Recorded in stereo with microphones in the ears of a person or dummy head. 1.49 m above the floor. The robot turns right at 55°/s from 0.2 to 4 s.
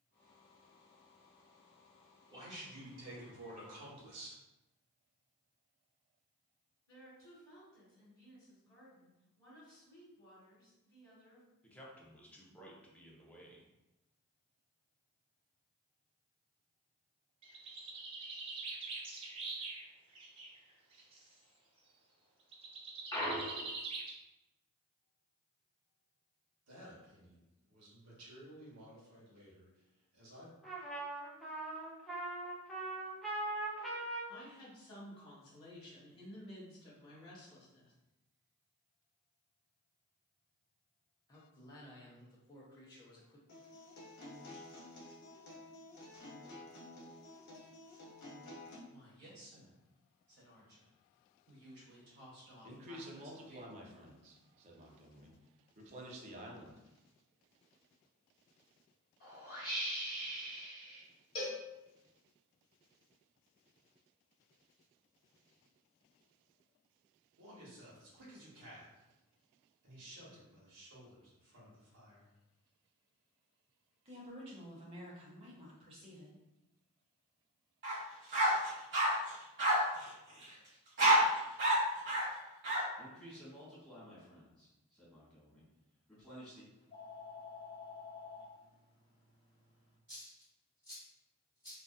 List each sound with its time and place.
2.3 s a man speaking: 160° right, 1.1 m; by 4.4 s 65° right, 1.1 m
6.9 s a woman speaking: 15° left (ahead or behind), 1.4 m
11.6 s a man speaking: 10° left (ahead or behind), 0.7 m
17.4 s a bird: 30° right (ahead or behind), 0.7 m
23.1 s a clunk: 20° left (ahead or behind), 0.6 m
26.7 s a man speaking: 85° right, 1.1 m
30.6 s a trumpet: centre (ahead or behind), 0.6 m
34.3 s a woman speaking: 25° left (ahead or behind), 1.2 m
41.3 s a man speaking: 20° left (ahead or behind), 0.7 m
43.5 s a guitar: 60° left (ahead or behind), 0.6 m
48.9 s a woman speaking: 55° right (ahead or behind), 0.9 m
52.6 s a man speaking: 40° right (ahead or behind), 0.6 m
59.2 s a whoosh: 45° left (ahead or behind), 1.3 m
61.4 s a cowbell: 25° left (ahead or behind), 1.2 m
67.4 s a man speaking: 70° right (ahead or behind), 1.2 m
74.0 s a woman speaking: 30° right (ahead or behind), 0.9 m
77.8 s a dog barking: 55° right (ahead or behind), 1.6 m
83.0 s a man speaking: centre (ahead or behind), 1.6 m
86.7 s a phone ringing: 30° left (ahead or behind), 0.6 m
90.1 s a dropped coin: 10° right (ahead or behind), 1.5 m